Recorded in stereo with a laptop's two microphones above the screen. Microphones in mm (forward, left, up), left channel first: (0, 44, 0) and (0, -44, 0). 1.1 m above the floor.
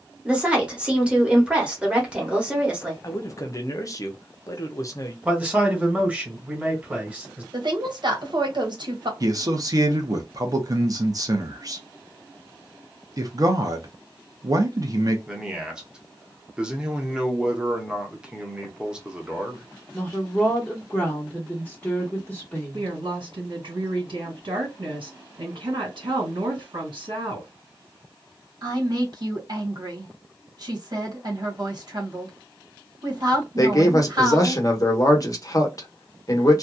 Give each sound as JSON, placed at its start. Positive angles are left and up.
{"t": 0.2, "sound": "a woman speaking", "side_deg": -15, "distance_m": 1.1}
{"t": 3.0, "sound": "a man speaking", "side_deg": 40, "distance_m": 0.7}
{"t": 5.2, "sound": "a man speaking", "side_deg": -15, "distance_m": 1.6}
{"t": 7.5, "sound": "a woman speaking", "side_deg": -55, "distance_m": 1.2}
{"t": 9.2, "sound": "a man speaking", "side_deg": -45, "distance_m": 0.7}
{"t": 15.3, "sound": "a man speaking", "side_deg": -10, "distance_m": 0.8}
{"t": 19.9, "sound": "a woman speaking", "side_deg": 10, "distance_m": 1.1}
{"t": 22.7, "sound": "a woman speaking", "side_deg": -70, "distance_m": 1.8}
{"t": 28.6, "sound": "a woman speaking", "side_deg": -50, "distance_m": 1.3}
{"t": 33.6, "sound": "a man speaking", "side_deg": 40, "distance_m": 1.0}